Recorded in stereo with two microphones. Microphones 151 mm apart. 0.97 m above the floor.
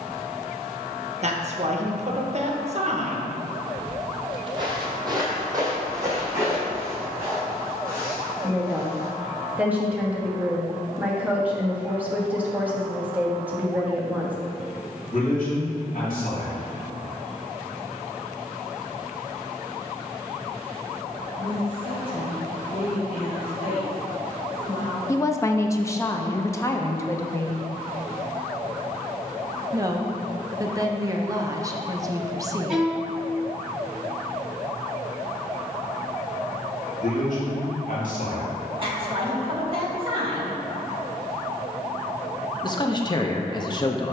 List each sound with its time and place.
1.2 s a woman speaking: 50° right (ahead or behind), 0.8 m
3.8 s footsteps: 40° right (ahead or behind), 1.3 m; by 9.1 s 10° right (ahead or behind), 4.5 m
8.4 s a woman speaking: 10° right (ahead or behind), 1.2 m
15.1 s a man speaking: 60° left (ahead or behind), 2 m
21.4 s a woman speaking: 10° left (ahead or behind), 1.9 m
25.1 s a woman speaking: 20° left (ahead or behind), 0.5 m
29.7 s a woman speaking: 25° right (ahead or behind), 0.6 m
32.7 s a violin: 5° right (ahead or behind), 0.8 m
37.0 s a man speaking: 60° left (ahead or behind), 1.8 m
38.8 s a woman speaking: 35° right (ahead or behind), 1.6 m
42.6 s a man speaking: 30° left (ahead or behind), 0.5 m